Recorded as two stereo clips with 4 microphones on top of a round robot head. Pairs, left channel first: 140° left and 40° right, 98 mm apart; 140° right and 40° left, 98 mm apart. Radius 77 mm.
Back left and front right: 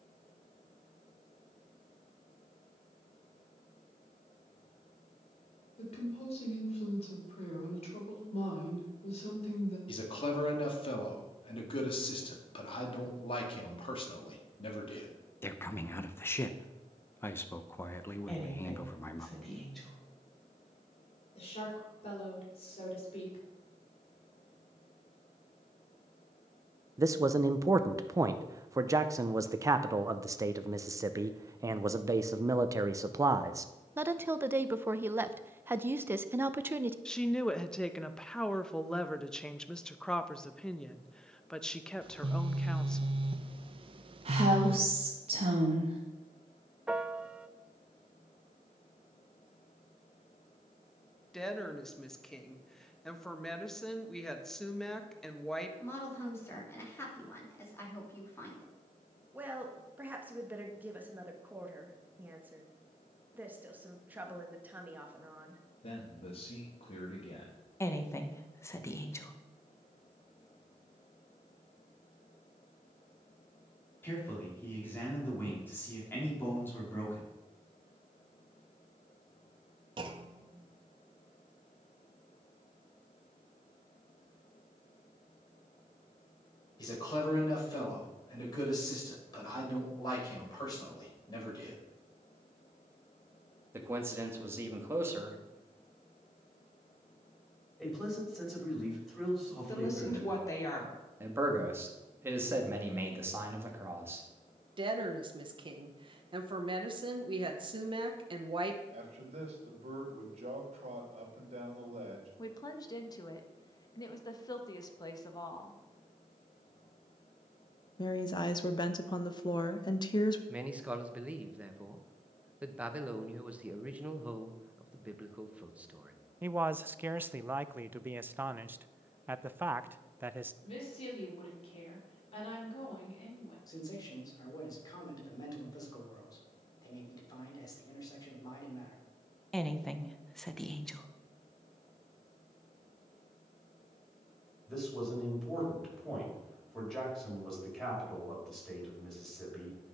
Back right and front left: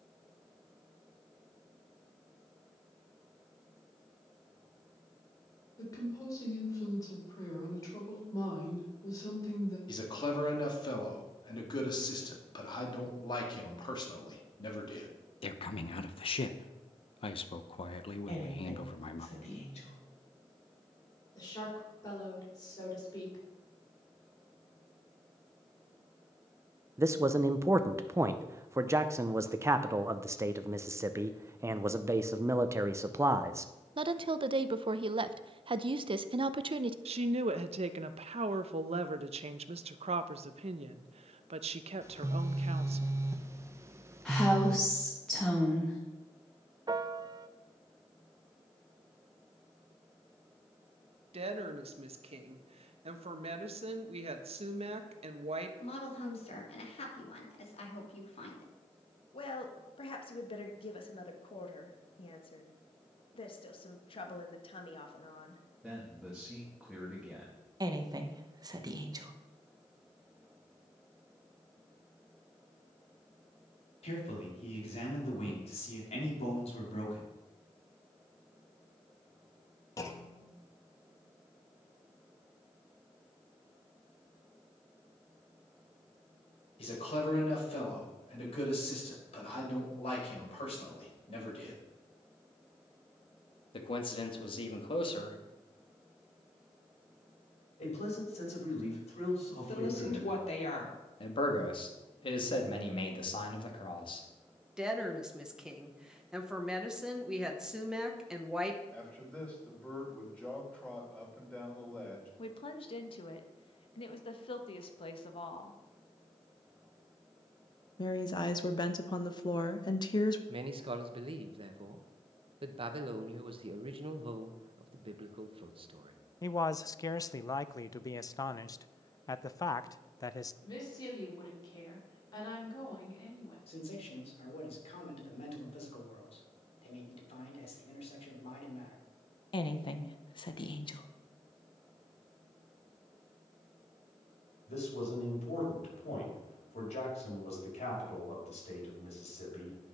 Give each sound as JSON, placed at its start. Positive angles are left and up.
{"t": 5.8, "sound": "a woman speaking", "azimuth_deg": 160, "distance_m": 4.0}
{"t": 9.9, "sound": "a man speaking", "azimuth_deg": 175, "distance_m": 2.0}
{"t": 15.4, "sound": "a man speaking", "azimuth_deg": -155, "distance_m": 0.7}
{"t": 18.3, "sound": "a woman speaking", "azimuth_deg": -130, "distance_m": 4.5}
{"t": 21.4, "sound": "a woman speaking", "azimuth_deg": 170, "distance_m": 4.5}
{"t": 27.0, "sound": "a man speaking", "azimuth_deg": -5, "distance_m": 0.6}
{"t": 34.0, "sound": "a woman speaking", "azimuth_deg": 25, "distance_m": 0.6}
{"t": 37.0, "sound": "a woman speaking", "azimuth_deg": 55, "distance_m": 0.6}
{"t": 42.0, "sound": "a phone buzzing", "azimuth_deg": -20, "distance_m": 0.8}
{"t": 44.2, "sound": "a woman speaking", "azimuth_deg": -55, "distance_m": 1.7}
{"t": 46.9, "sound": "a piano", "azimuth_deg": 35, "distance_m": 0.6}
{"t": 51.3, "sound": "a woman speaking", "azimuth_deg": 55, "distance_m": 1.1}
{"t": 55.8, "sound": "a woman speaking", "azimuth_deg": -155, "distance_m": 3.0}
{"t": 59.3, "sound": "a woman speaking", "azimuth_deg": -115, "distance_m": 1.5}
{"t": 65.8, "sound": "a man speaking", "azimuth_deg": 125, "distance_m": 1.9}
{"t": 67.8, "sound": "a woman speaking", "azimuth_deg": 80, "distance_m": 1.2}
{"t": 74.0, "sound": "a man speaking", "azimuth_deg": -150, "distance_m": 3.5}
{"t": 80.0, "sound": "a clunk", "azimuth_deg": -80, "distance_m": 0.9}
{"t": 86.8, "sound": "a man speaking", "azimuth_deg": -170, "distance_m": 4.5}
{"t": 93.7, "sound": "a man speaking", "azimuth_deg": -105, "distance_m": 1.5}
{"t": 97.8, "sound": "a man speaking", "azimuth_deg": -135, "distance_m": 5.5}
{"t": 99.7, "sound": "a woman speaking", "azimuth_deg": -160, "distance_m": 3.0}
{"t": 101.2, "sound": "a man speaking", "azimuth_deg": -105, "distance_m": 2.0}
{"t": 104.8, "sound": "a woman speaking", "azimuth_deg": -40, "distance_m": 1.1}
{"t": 108.9, "sound": "a man speaking", "azimuth_deg": -60, "distance_m": 3.0}
{"t": 112.4, "sound": "a woman speaking", "azimuth_deg": -170, "distance_m": 1.2}
{"t": 118.0, "sound": "a woman speaking", "azimuth_deg": 180, "distance_m": 1.0}
{"t": 120.5, "sound": "a man speaking", "azimuth_deg": 35, "distance_m": 1.1}
{"t": 126.4, "sound": "a man speaking", "azimuth_deg": -105, "distance_m": 0.5}
{"t": 130.6, "sound": "a woman speaking", "azimuth_deg": 170, "distance_m": 3.0}
{"t": 133.7, "sound": "a man speaking", "azimuth_deg": -165, "distance_m": 3.0}
{"t": 139.5, "sound": "a woman speaking", "azimuth_deg": -135, "distance_m": 0.9}
{"t": 144.7, "sound": "a man speaking", "azimuth_deg": -135, "distance_m": 5.0}